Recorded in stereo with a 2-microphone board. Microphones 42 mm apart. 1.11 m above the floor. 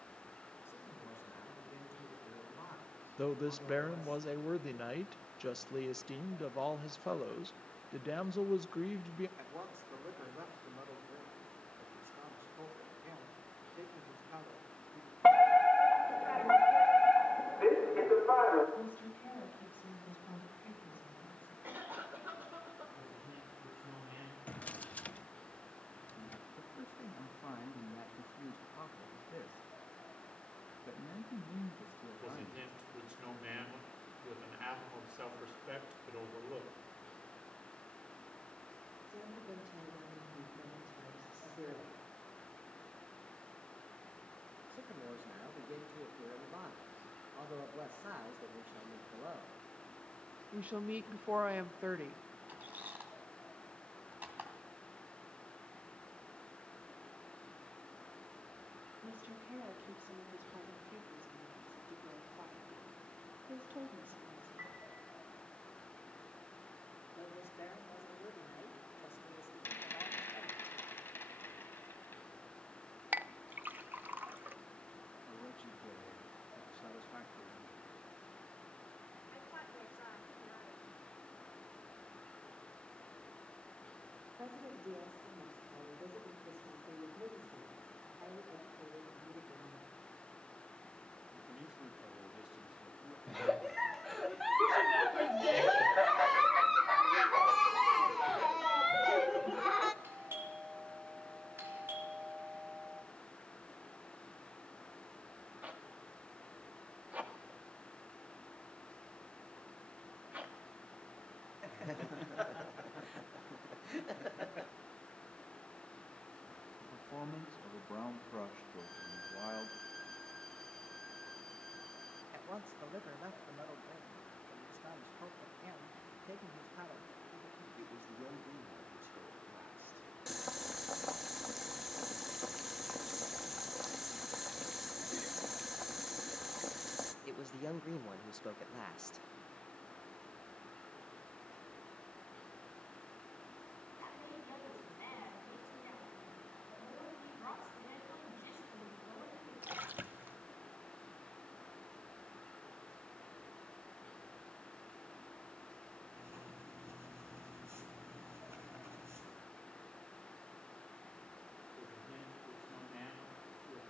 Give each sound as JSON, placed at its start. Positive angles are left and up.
{"t": 0.7, "sound": "a man speaking", "side_deg": 70, "distance_m": 9.0}
{"t": 3.2, "sound": "a man speaking", "side_deg": 10, "distance_m": 0.6}
{"t": 9.4, "sound": "a man speaking", "side_deg": -75, "distance_m": 2.5}
{"t": 15.2, "sound": "a fire alarm", "side_deg": 15, "distance_m": 3.0}
{"t": 18.8, "sound": "a woman speaking", "side_deg": 45, "distance_m": 7.0}
{"t": 21.6, "sound": "a cough", "side_deg": -50, "distance_m": 4.0}
{"t": 22.9, "sound": "a man speaking", "side_deg": -80, "distance_m": 8.0}
{"t": 24.5, "sound": "a drawer", "side_deg": 35, "distance_m": 0.7}
{"t": 26.5, "sound": "a man speaking", "side_deg": 60, "distance_m": 1.8}
{"t": 32.2, "sound": "a man speaking", "side_deg": -30, "distance_m": 4.0}
{"t": 39.1, "sound": "a woman speaking", "side_deg": -35, "distance_m": 3.0}
{"t": 44.7, "sound": "a man speaking", "side_deg": -55, "distance_m": 1.7}
{"t": 50.5, "sound": "a woman speaking", "side_deg": -35, "distance_m": 0.8}
{"t": 52.5, "sound": "a squeak", "side_deg": -45, "distance_m": 3.0}
{"t": 59.0, "sound": "a woman speaking", "side_deg": -55, "distance_m": 3.0}
{"t": 64.6, "sound": "a piano", "side_deg": -75, "distance_m": 6.0}
{"t": 67.2, "sound": "a man speaking", "side_deg": 80, "distance_m": 3.0}
{"t": 69.7, "sound": "a rattle", "side_deg": 65, "distance_m": 2.5}
{"t": 73.1, "sound": "a clink", "side_deg": -50, "distance_m": 0.5}
{"t": 75.3, "sound": "a man speaking", "side_deg": 25, "distance_m": 1.5}
{"t": 79.3, "sound": "a woman speaking", "side_deg": 55, "distance_m": 4.5}
{"t": 84.4, "sound": "a woman speaking", "side_deg": -70, "distance_m": 3.0}
{"t": 91.3, "sound": "a man speaking", "side_deg": -20, "distance_m": 1.5}
{"t": 93.3, "sound": "a giggle", "side_deg": 0, "distance_m": 0.9}
{"t": 100.0, "sound": "a doorbell", "side_deg": -75, "distance_m": 4.5}
{"t": 105.6, "sound": "a zipper", "side_deg": -40, "distance_m": 2.0}
{"t": 111.6, "sound": "laughter", "side_deg": -5, "distance_m": 0.6}
{"t": 116.8, "sound": "a man speaking", "side_deg": 30, "distance_m": 1.3}
{"t": 118.8, "sound": "a violin", "side_deg": 10, "distance_m": 1.3}
{"t": 122.3, "sound": "a man speaking", "side_deg": -65, "distance_m": 1.2}
{"t": 127.8, "sound": "a man speaking", "side_deg": -60, "distance_m": 2.0}
{"t": 130.3, "sound": "boiling", "side_deg": -10, "distance_m": 1.2}
{"t": 137.2, "sound": "a man speaking", "side_deg": 15, "distance_m": 0.7}
{"t": 144.0, "sound": "a woman speaking", "side_deg": 70, "distance_m": 9.0}
{"t": 149.6, "sound": "a splash", "side_deg": -50, "distance_m": 0.6}
{"t": 156.1, "sound": "writing", "side_deg": -80, "distance_m": 4.5}
{"t": 161.8, "sound": "a man speaking", "side_deg": -10, "distance_m": 3.5}